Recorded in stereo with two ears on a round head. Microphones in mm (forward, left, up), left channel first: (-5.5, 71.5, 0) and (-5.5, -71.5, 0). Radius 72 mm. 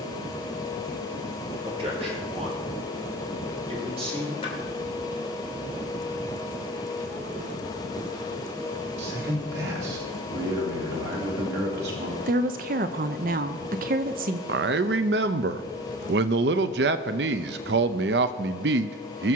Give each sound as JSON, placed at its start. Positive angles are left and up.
{"t": 1.6, "sound": "a man speaking", "side_deg": -35, "distance_m": 4.5}
{"t": 4.4, "sound": "a splash", "side_deg": 30, "distance_m": 3.0}
{"t": 9.0, "sound": "a man speaking", "side_deg": -75, "distance_m": 3.5}
{"t": 12.2, "sound": "a woman speaking", "side_deg": -55, "distance_m": 0.7}
{"t": 14.5, "sound": "a man speaking", "side_deg": -70, "distance_m": 0.5}